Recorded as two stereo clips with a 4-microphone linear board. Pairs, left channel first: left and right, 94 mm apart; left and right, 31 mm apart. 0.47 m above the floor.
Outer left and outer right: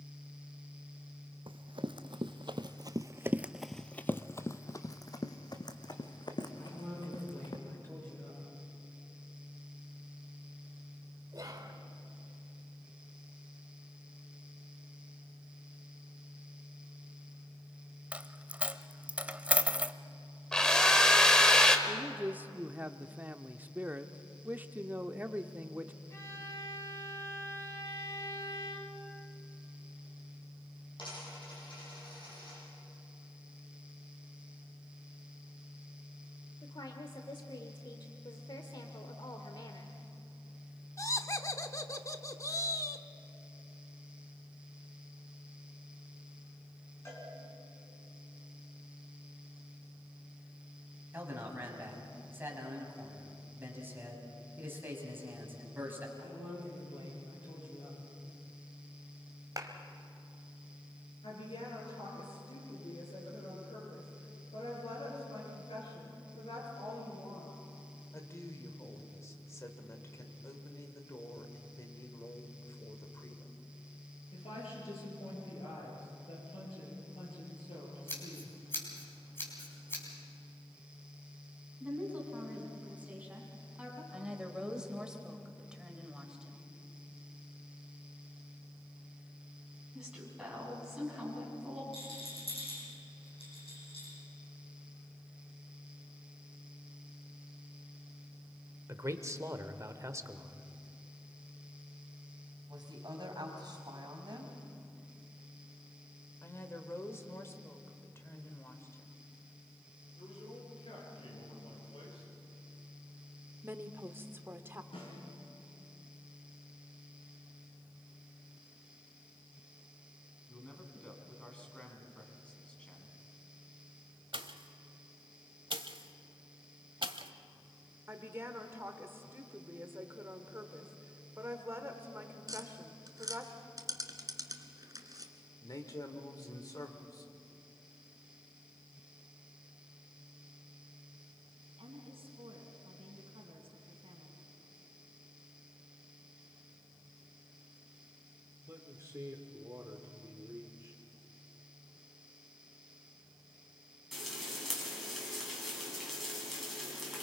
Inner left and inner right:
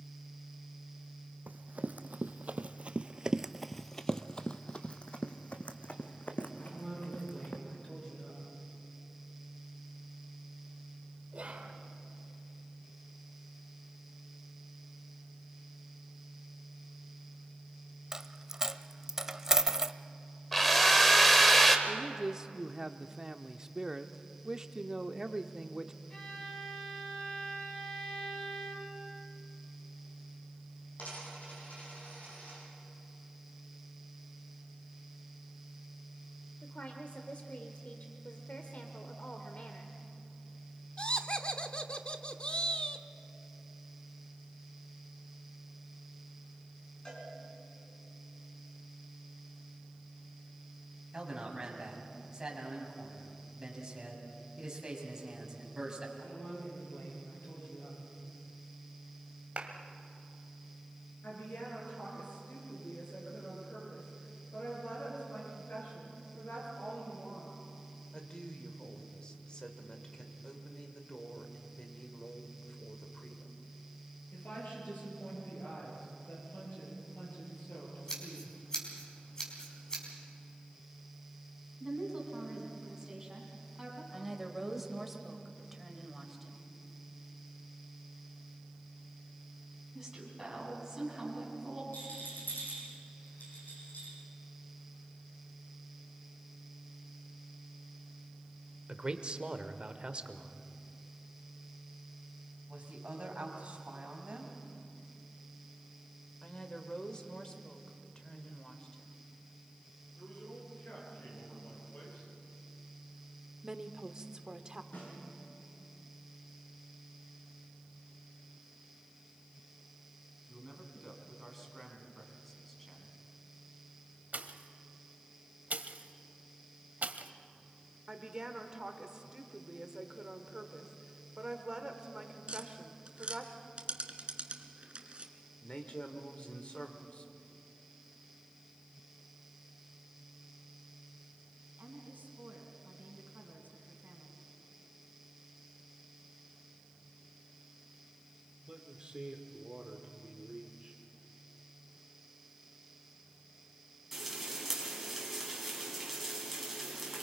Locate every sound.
1.5 s running footsteps: 60° right (ahead or behind), 1.2 m; by 7.6 s 55° left (ahead or behind), 2.5 m
6.6 s a man speaking: 25° left (ahead or behind), 8 m
11.3 s whispering: 40° right (ahead or behind), 2 m
18.1 s a dropped coin: 15° right (ahead or behind), 0.5 m
20.5 s a drill: 5° left (ahead or behind), 1.3 m
21.9 s a man speaking: 20° right (ahead or behind), 0.7 m
26.1 s a violin: 30° left (ahead or behind), 3 m
31.0 s a dropped coin: 60° left (ahead or behind), 9 m
36.6 s a woman speaking: 50° left (ahead or behind), 1.3 m
41.0 s laughter: 35° left (ahead or behind), 0.9 m
47.0 s a cowbell: 30° left (ahead or behind), 4 m
51.1 s a man speaking: 20° right (ahead or behind), 4 m
56.2 s a man speaking: 75° left (ahead or behind), 8.5 m
59.6 s a clap: 40° right (ahead or behind), 1.9 m
61.2 s a woman speaking: 80° left, 8 m
68.1 s a woman speaking: 30° left (ahead or behind), 1.8 m
74.3 s a woman speaking: 85° left, 8 m
78.1 s scissors: 25° left (ahead or behind), 4.5 m
81.8 s a woman speaking: 15° right (ahead or behind), 4.5 m
84.1 s a woman speaking: 10° right (ahead or behind), 2 m
90.0 s a woman speaking: 5° right (ahead or behind), 3.5 m
91.9 s a rattle: 90° left, 6.5 m
98.9 s a man speaking: 35° right (ahead or behind), 1.1 m
102.7 s a woman speaking: 45° right (ahead or behind), 3.5 m
106.4 s a woman speaking: 25° left (ahead or behind), 1.7 m
110.2 s a man speaking: 80° left, 8 m
113.6 s a woman speaking: 25° right (ahead or behind), 0.9 m
114.9 s a snare drum: 80° left, 7 m
120.5 s a man speaking: 10° left (ahead or behind), 3 m
124.3 s a pop: 60° right (ahead or behind), 0.8 m
128.1 s a woman speaking: 25° right (ahead or behind), 1.5 m
132.5 s tapping: 40° right (ahead or behind), 1.5 m
135.6 s a man speaking: 40° left (ahead or behind), 1.7 m
141.8 s a woman speaking: 75° right (ahead or behind), 3.5 m
148.7 s a man speaking: 30° right (ahead or behind), 1.3 m
154.1 s frying: centre (ahead or behind), 5 m